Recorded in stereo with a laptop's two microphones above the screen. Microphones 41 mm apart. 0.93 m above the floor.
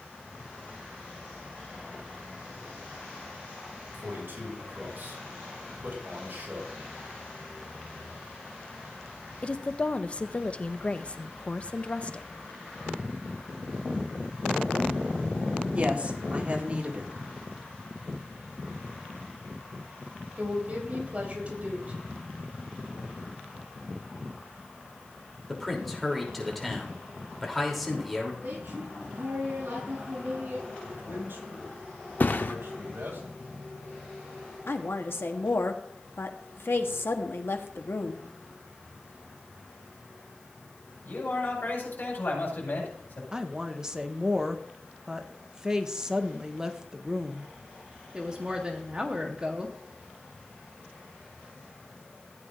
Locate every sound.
3.9 s a man speaking: 55° right (ahead or behind), 6 m
9.4 s a woman speaking: 30° left (ahead or behind), 0.6 m
15.7 s a woman speaking: 35° right (ahead or behind), 2 m
20.4 s a woman speaking: 35° right (ahead or behind), 5 m
25.5 s a man speaking: centre (ahead or behind), 3 m
28.4 s a woman speaking: 75° right (ahead or behind), 7.5 m
30.9 s a man speaking: 70° right (ahead or behind), 6 m
32.2 s a thud: 55° left (ahead or behind), 0.8 m
34.7 s a woman speaking: 75° left (ahead or behind), 1.2 m
41.0 s a man speaking: 55° left (ahead or behind), 5.5 m
43.3 s a woman speaking: 15° right (ahead or behind), 0.8 m
48.1 s a woman speaking: 20° right (ahead or behind), 0.8 m